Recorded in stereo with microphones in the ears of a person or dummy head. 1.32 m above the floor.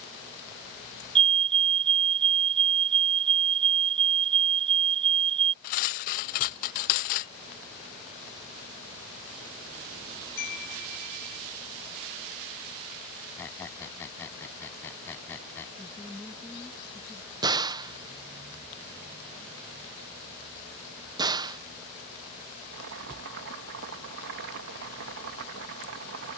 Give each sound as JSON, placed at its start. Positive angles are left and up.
{"t": 1.1, "sound": "a fire alarm", "side_deg": -30}
{"t": 5.6, "sound": "cutlery clinking", "side_deg": 50}
{"t": 10.4, "sound": "a chime", "side_deg": 50}
{"t": 13.4, "sound": "a squeak", "side_deg": 10}
{"t": 15.8, "sound": "a woman speaking", "side_deg": -5}
{"t": 17.4, "sound": "a gunshot", "side_deg": -20}
{"t": 22.7, "sound": "boiling", "side_deg": -70}